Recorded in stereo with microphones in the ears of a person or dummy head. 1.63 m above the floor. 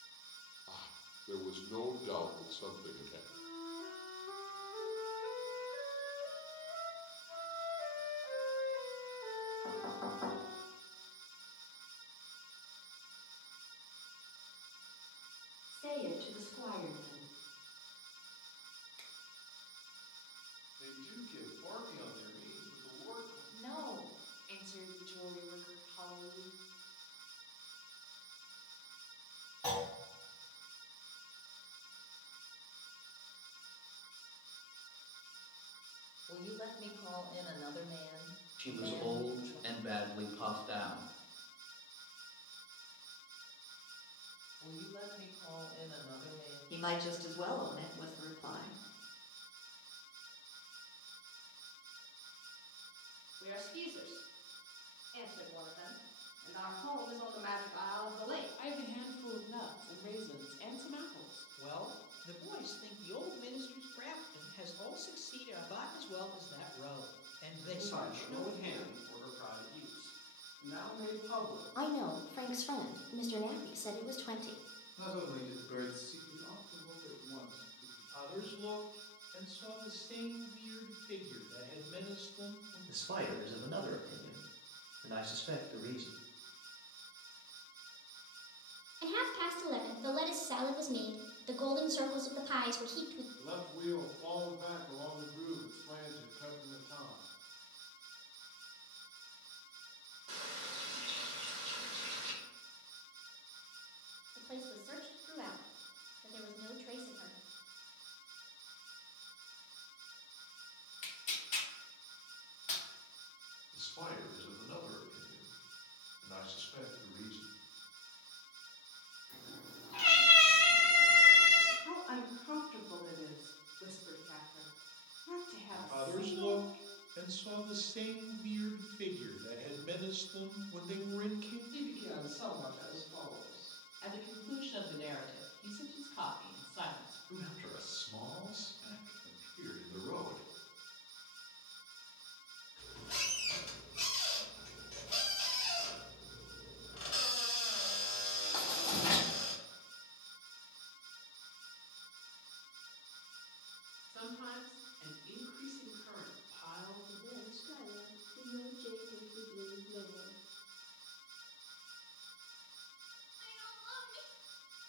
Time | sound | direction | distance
0.7 | a man speaking | 30° left (ahead or behind) | 0.5 m
3.3 | a flute | 20° left (ahead or behind) | 1.6 m
9.6 | knocking | 15° left (ahead or behind) | 1.8 m
15.7 | a woman speaking | 45° left (ahead or behind) | 1.0 m
19.0 | a finger snap | 25° left (ahead or behind) | 0.7 m
20.8 | a man speaking | 30° left (ahead or behind) | 1.2 m
23.5 | a woman speaking | 5° left (ahead or behind) | 0.9 m
29.6 | a clunk | 10° left (ahead or behind) | 1.0 m
36.3 | a woman speaking | 20° left (ahead or behind) | 0.7 m
38.6 | a man speaking | 10° right (ahead or behind) | 0.9 m
44.6 | a woman speaking | 10° left (ahead or behind) | 1.3 m
46.7 | a woman speaking | 25° left (ahead or behind) | 0.9 m
53.4 | a woman speaking | 80° right | 0.9 m
58.6 | a woman speaking | 40° left (ahead or behind) | 0.6 m
61.6 | a man speaking | 40° left (ahead or behind) | 0.6 m
67.6 | a man speaking | 90° left | 1.3 m
71.8 | a woman speaking | 20° left (ahead or behind) | 0.5 m
75.0 | a man speaking | 60° left (ahead or behind) | 1.0 m
76.3 | a man speaking | 5° right (ahead or behind) | 0.8 m
78.0 | a man speaking | centre (ahead or behind) | 1.1 m
82.9 | a man speaking | 55° right (ahead or behind) | 0.6 m
89.0 | a woman speaking | 20° right (ahead or behind) | 0.6 m
93.4 | a man speaking | 10° left (ahead or behind) | 0.5 m
100.3 | a running tap | 35° right (ahead or behind) | 0.9 m
104.3 | a woman speaking | centre (ahead or behind) | 0.7 m
111.0 | tearing paper | 45° left (ahead or behind) | 0.7 m
113.7 | a man speaking | 35° left (ahead or behind) | 1.8 m
119.3 | a cat meowing | 40° left (ahead or behind) | 1.7 m
121.8 | a woman speaking | 30° left (ahead or behind) | 0.9 m
125.7 | a man speaking | 45° right (ahead or behind) | 0.6 m
131.7 | a woman speaking | 40° left (ahead or behind) | 2.0 m
134.0 | a woman speaking | 45° left (ahead or behind) | 1.6 m
137.3 | a man speaking | 45° left (ahead or behind) | 0.9 m
142.8 | a squeak | 40° left (ahead or behind) | 1.9 m
148.5 | writing | 20° left (ahead or behind) | 1.0 m
154.1 | a woman speaking | 55° right (ahead or behind) | 0.8 m
157.1 | a woman speaking | 80° left | 1.6 m
163.4 | crying | 30° left (ahead or behind) | 1.5 m